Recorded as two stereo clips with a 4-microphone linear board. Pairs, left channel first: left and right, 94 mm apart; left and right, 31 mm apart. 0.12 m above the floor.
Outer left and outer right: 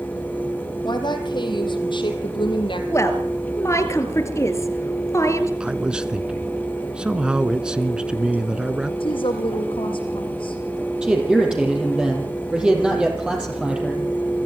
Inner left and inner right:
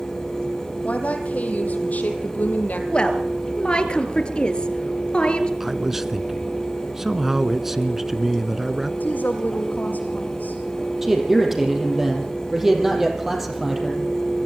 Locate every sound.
0.8 s a woman speaking: 55° left (ahead or behind), 4.5 m; by 2.8 s 65° left (ahead or behind), 3 m
2.9 s a woman speaking: 30° left (ahead or behind), 2.5 m
5.6 s a man speaking: 10° right (ahead or behind), 1.1 m
9.0 s a woman speaking: 70° left (ahead or behind), 6 m
11.0 s a man speaking: 10° right (ahead or behind), 4.5 m